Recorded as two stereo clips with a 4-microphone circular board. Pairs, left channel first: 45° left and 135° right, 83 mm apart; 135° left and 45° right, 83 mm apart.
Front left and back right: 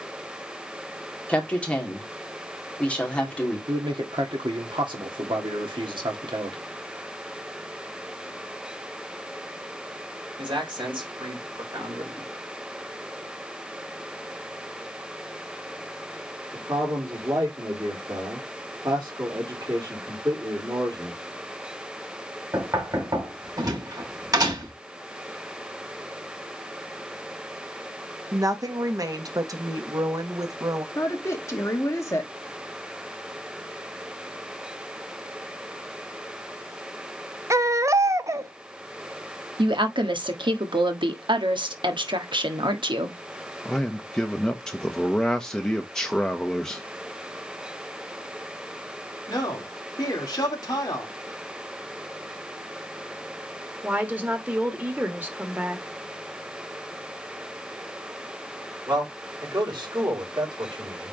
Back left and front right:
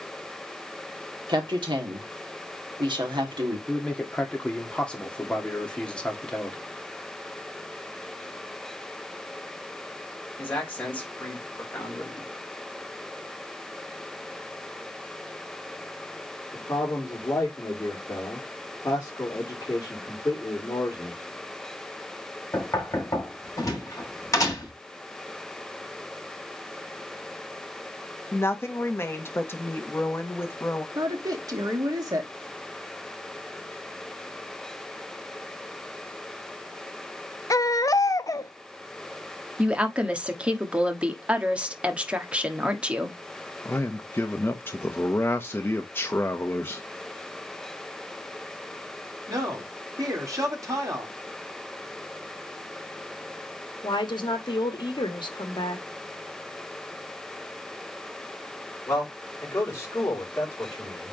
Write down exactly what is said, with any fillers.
Chapter ten. We shall have to... It would make it practically impossible for Bobby to refuse his hospitality. His accents ring profound with me. The problems of life, my dear fellow. Classical education completely ignores them. Nothing remained but to meet ruin with ruin. Not a bit, dearie. What is it? You alchemists are capable of the utterest abstraction, aren't you? I am given up to the voracity of travelers. No. Here, shove a tie off. Why does not the old eagerness come back? Well, I go to school, if that's what you mean.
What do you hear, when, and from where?
1.3 s a woman speaking: 30° right, 2.5 m
3.7 s a man speaking: 145° right, 2 m
10.4 s a man speaking: 155° right, 4.5 m
16.5 s a man speaking: 175° right, 3 m
22.5 s knocking: 175° right, 4.5 m
28.3 s a woman speaking: 170° right, 1.3 m
30.9 s a woman speaking: 10° right, 2 m
37.5 s a baby crying: 175° left, 0.7 m
39.6 s a woman speaking: 120° right, 1.4 m
43.6 s a man speaking: 120° left, 0.9 m
49.3 s a man speaking: straight ahead, 2.5 m
53.8 s a woman speaking: 155° left, 1.6 m
58.9 s a man speaking: 170° right, 4.5 m